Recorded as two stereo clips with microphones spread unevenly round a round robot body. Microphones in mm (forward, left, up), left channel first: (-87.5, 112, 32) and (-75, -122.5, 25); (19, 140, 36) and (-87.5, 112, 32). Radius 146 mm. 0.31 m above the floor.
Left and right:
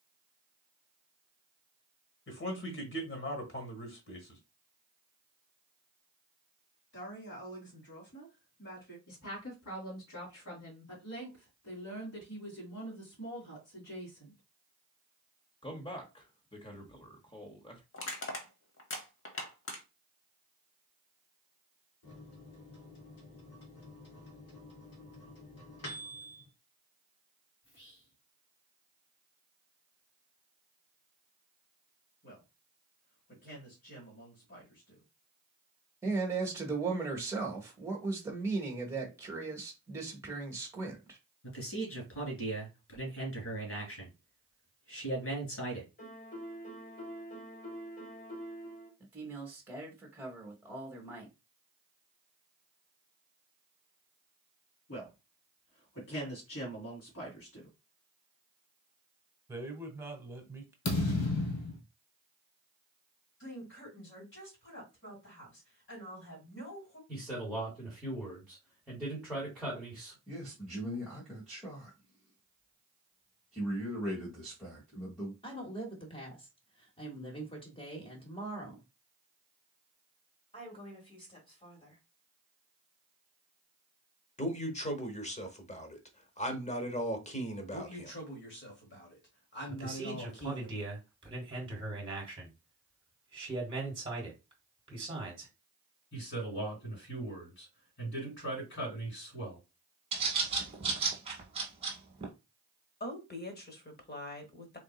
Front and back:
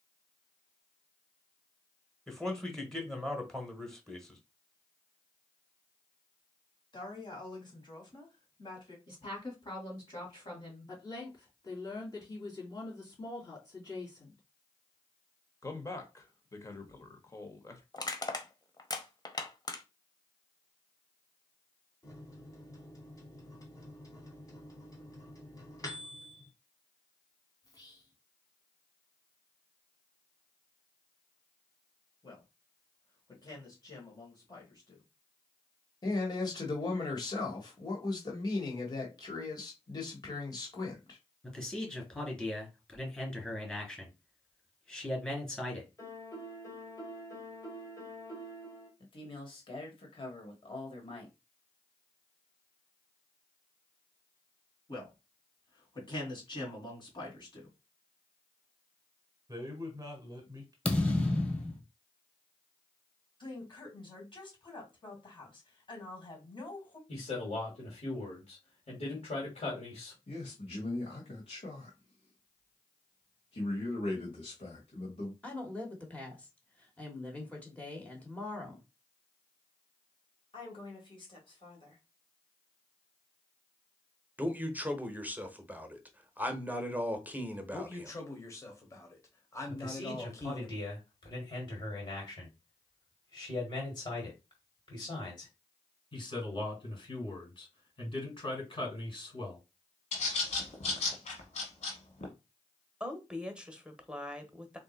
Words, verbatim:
If once we could get them out upon the roof spaces. Daria Alexandrovna? Matvey. His pack of problems dropped from him. At length, they learned that he was in one of the small huts adjacent. Come back, the caterpillar called after. Well, what can this gem among spiders do? And as to the woman herself, what was the meaning of that curious, disappearing squint? But the siege of Potidaea put an end to her inaction. She had men inside it. The females scattered for cover with all their might. Well, what can this gem among spiders do? They would not let me... Clean curtains are just put up throughout the house, and I'll have no... He said a lot in a few words, and didn't try to cut me. Yes, but Jiminy, I got shot. He reiterated this fact. And the... I don't live with the past. I am living for today and tomorrow. I am going a few steps farther. Don't you trouble yourself about it. I'm not at all keen about Don't him. Don't you trouble yourself about it. I'm not at all keen. The siege of Potidaea put an end to her inaction. She had men inside it. Besides, he said a lot in a few words, and didn't try to cut any swell. Old Beatrice replied with the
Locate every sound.
2.3 s a man speaking: 100° left, 1.5 m
6.9 s a woman speaking: 55° left, 2 m
9.1 s a woman speaking: 60° left, 2.5 m
10.9 s a woman speaking: 65° left, 2.5 m
15.6 s a man speaking: 45° left, 1.1 m
17.9 s crushing: 65° left, 1.0 m
22.0 s a microwave: 70° left, 2 m
27.6 s whispering: 60° left, 2.5 m
32.2 s a man speaking: 60° left, 1.8 m
36.0 s a man speaking: 15° right, 1.3 m
41.4 s a man speaking: 95° left, 2.5 m
46.0 s a piano: 60° left, 2.0 m
49.0 s a man speaking: 10° right, 1.2 m
54.9 s a man speaking: 55° left, 2.5 m
59.5 s a man speaking: 155° right, 1.3 m
60.9 s a thud: 95° left, 1.8 m
63.4 s a woman speaking: 55° left, 3.5 m
67.1 s a man speaking: 10° left, 1.7 m
70.3 s a man speaking: 5° left, 1.3 m
75.4 s a woman speaking: 75° left, 1.4 m
80.5 s a woman speaking: 30° left, 2 m
84.4 s a man speaking: 135° left, 1.0 m
87.7 s a man speaking: 70° left, 1.3 m
89.7 s a man speaking: 25° right, 1.8 m
96.1 s a man speaking: 50° left, 3.5 m
100.1 s a bird: 15° right, 0.9 m
103.0 s a woman speaking: 120° left, 1.2 m